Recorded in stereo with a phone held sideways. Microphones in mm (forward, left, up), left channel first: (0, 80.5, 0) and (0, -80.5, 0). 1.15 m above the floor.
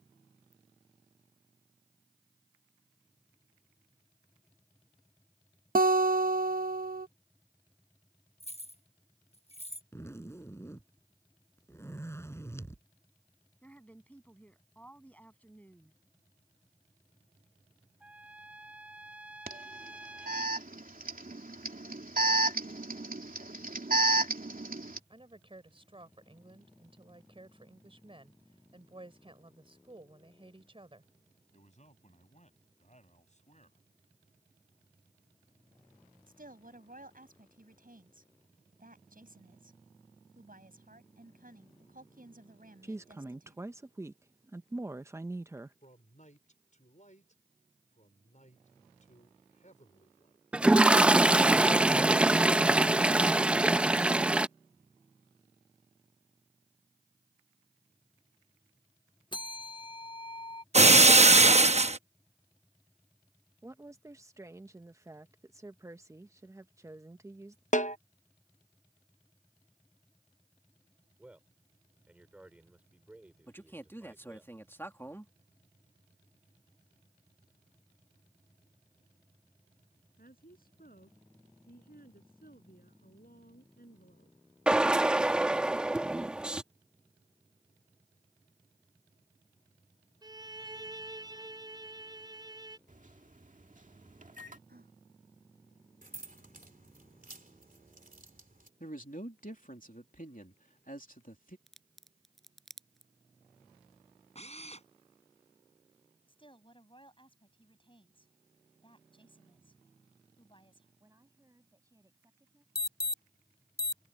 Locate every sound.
0.5 s a ringtone: 10° left (ahead or behind)
5.8 s a guitar: 70° right (ahead or behind)
8.4 s keys jangling: 40° left (ahead or behind)
9.9 s a zipper: 15° left (ahead or behind)
13.6 s a woman speaking: 10° left (ahead or behind)
18.0 s a trumpet: 10° right (ahead or behind)
19.5 s an alarm: 65° right (ahead or behind)
25.1 s a woman speaking: 35° right (ahead or behind)
31.5 s a man speaking: 50° left (ahead or behind)
36.3 s a woman speaking: 65° right (ahead or behind)
42.8 s a woman speaking: 20° right (ahead or behind)
45.8 s a man speaking: 55° left (ahead or behind)
50.5 s a toilet flushing: 10° right (ahead or behind)
59.3 s a bell: 30° left (ahead or behind)
60.7 s breaking glass: 45° right (ahead or behind)
63.6 s a woman speaking: 20° right (ahead or behind)
67.7 s a snare drum: 55° left (ahead or behind)
71.2 s a man speaking: 10° right (ahead or behind)
73.5 s a man speaking: 15° left (ahead or behind)
80.2 s a woman speaking: 70° left (ahead or behind)
84.7 s a drill: 5° right (ahead or behind)
90.2 s a violin: 25° right (ahead or behind)
92.9 s a microwave: 55° right (ahead or behind)
94.7 s a gasp: 75° right (ahead or behind)
96.0 s keys jangling: 60° right (ahead or behind)
98.8 s a man speaking: 60° left (ahead or behind)
101.7 s a crack: centre (ahead or behind)
104.3 s a drill: 45° left (ahead or behind)
106.3 s a woman speaking: 35° left (ahead or behind)
111.0 s a woman speaking: 20° right (ahead or behind)
112.8 s an alarm: 80° left